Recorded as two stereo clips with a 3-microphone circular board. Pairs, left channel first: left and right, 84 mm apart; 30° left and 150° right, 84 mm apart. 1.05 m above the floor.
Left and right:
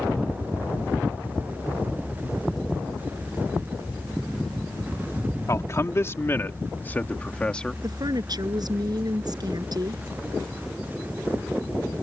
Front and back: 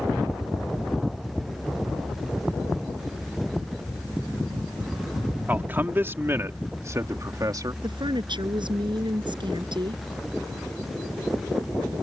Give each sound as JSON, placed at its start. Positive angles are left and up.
{"t": 5.5, "sound": "a man speaking", "azimuth_deg": 140}
{"t": 7.8, "sound": "a woman speaking", "azimuth_deg": -125}